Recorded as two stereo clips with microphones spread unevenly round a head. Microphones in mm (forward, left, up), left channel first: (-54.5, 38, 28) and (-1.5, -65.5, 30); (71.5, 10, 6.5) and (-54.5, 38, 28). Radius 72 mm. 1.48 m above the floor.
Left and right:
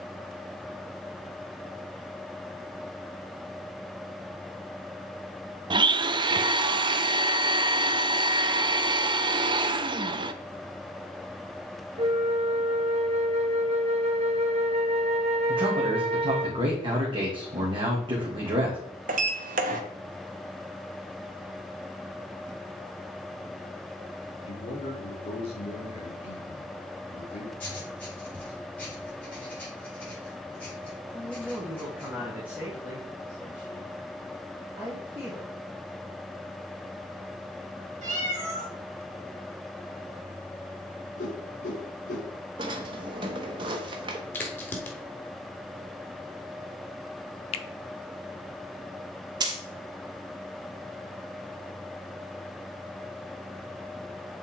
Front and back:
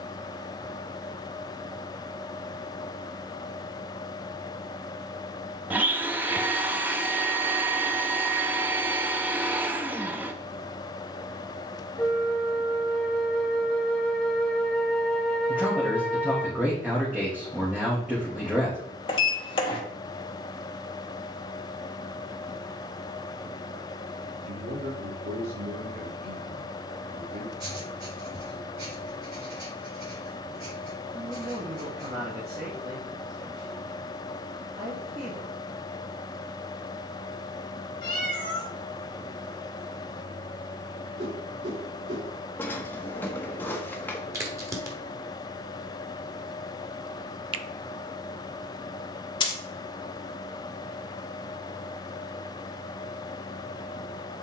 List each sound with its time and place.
5.7 s a blender: 110° right, 0.5 m
12.0 s a flute: 95° right, 0.8 m
15.5 s a man speaking: 110° right, 1.7 m
19.1 s a sliding door: 70° right, 0.9 m
24.5 s a man speaking: 155° left, 3 m
27.6 s writing: 165° right, 4.5 m
31.1 s a man speaking: 140° right, 1.4 m
38.0 s a cat meowing: 75° right, 2.5 m
41.2 s a whoosh: 130° left, 1.2 m
42.6 s a drawer: 95° right, 0.9 m
44.3 s a crack: straight behind, 1.3 m
47.5 s a finger snap: 140° left, 0.5 m
49.4 s a dropped coin: 55° right, 1.0 m